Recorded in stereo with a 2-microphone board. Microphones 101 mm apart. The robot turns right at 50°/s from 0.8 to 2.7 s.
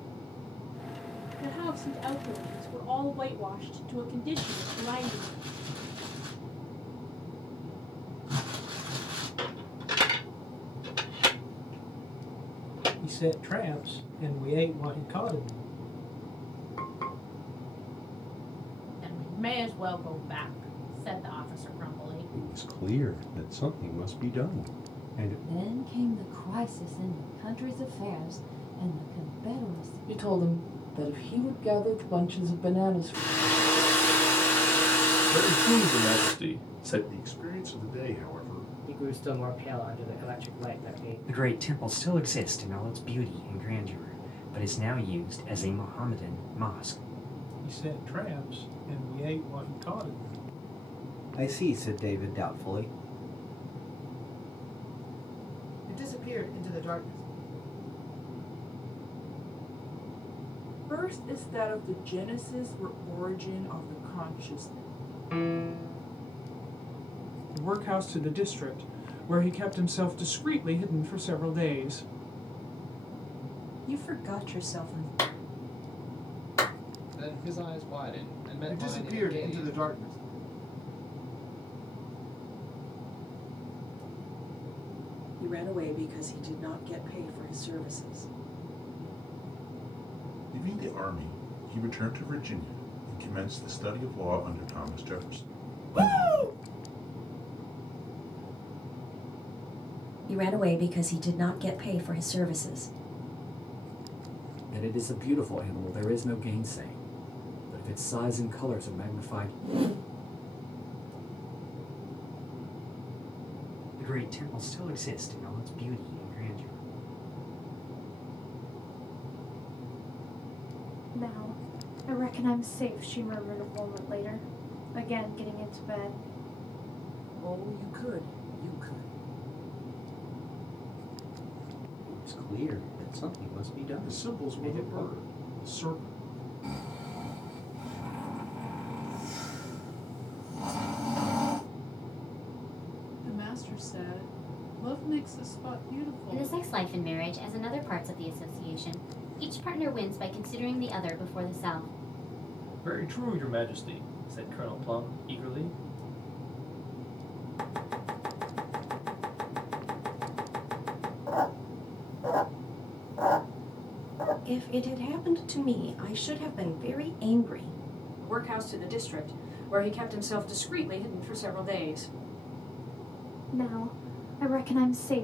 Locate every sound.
1.4 s a woman speaking: 145° left, 1.3 m; by 5.4 s 150° right, 1.3 m
4.4 s crumpling: 60° right (ahead or behind), 1.4 m
9.4 s a dropped coin: 45° right (ahead or behind), 1.1 m
13.0 s a man speaking: 25° left (ahead or behind), 1.6 m
16.8 s frying: 40° left (ahead or behind), 1.0 m
19.0 s a woman speaking: 5° right (ahead or behind), 1.0 m
22.3 s a man speaking: 30° left (ahead or behind), 1.4 m
25.4 s a woman speaking: 40° right (ahead or behind), 1.8 m
30.1 s a woman speaking: 20° left (ahead or behind), 1.1 m
33.1 s a hair dryer: 20° left (ahead or behind), 0.8 m
35.3 s a man speaking: 5° left (ahead or behind), 1.0 m
37.1 s a man speaking: 25° left (ahead or behind), 1.3 m
38.9 s a man speaking: 30° right (ahead or behind), 2 m
41.3 s a man speaking: 10° left (ahead or behind), 1.1 m
47.6 s a man speaking: 15° right (ahead or behind), 1.1 m
51.4 s a man speaking: 30° left (ahead or behind), 1.1 m
55.9 s a man speaking: 20° left (ahead or behind), 2 m
60.9 s a woman speaking: 20° left (ahead or behind), 1.0 m
65.3 s a piano: 15° right (ahead or behind), 0.6 m
67.5 s a woman speaking: 20° right (ahead or behind), 1.1 m
73.9 s a woman speaking: 30° left (ahead or behind), 1.1 m
75.2 s a clap: 30° left (ahead or behind), 0.9 m
77.2 s a man speaking: 5° left (ahead or behind), 1.0 m
78.7 s a man speaking: 35° right (ahead or behind), 2 m
85.4 s a woman speaking: 15° right (ahead or behind), 1.7 m
90.5 s a man speaking: 40° right (ahead or behind), 2.0 m
95.9 s a shout: 35° right (ahead or behind), 1.9 m
100.3 s a woman speaking: centre (ahead or behind), 1.3 m
104.7 s a man speaking: 25° left (ahead or behind), 1.2 m
109.6 s a whoosh: 65° right (ahead or behind), 0.6 m
114.0 s a man speaking: 10° left (ahead or behind), 1.6 m
121.1 s a woman speaking: 25° left (ahead or behind), 1.6 m
127.4 s a woman speaking: 25° right (ahead or behind), 1.3 m
132.1 s a man speaking: 20° left (ahead or behind), 1.2 m
134.0 s a man speaking: 30° right (ahead or behind), 2 m
136.6 s snoring: 15° right (ahead or behind), 1.1 m
143.2 s a woman speaking: 35° left (ahead or behind), 1.1 m
146.3 s a woman speaking: 15° left (ahead or behind), 1.2 m
152.8 s a man speaking: 10° right (ahead or behind), 1.0 m
157.6 s chopping: 10° right (ahead or behind), 0.7 m
161.3 s a squeak: 20° right (ahead or behind), 1.2 m
164.4 s a woman speaking: 15° left (ahead or behind), 1.3 m
168.2 s a woman speaking: 30° right (ahead or behind), 1.7 m
173.5 s a woman speaking: 25° left (ahead or behind), 1.3 m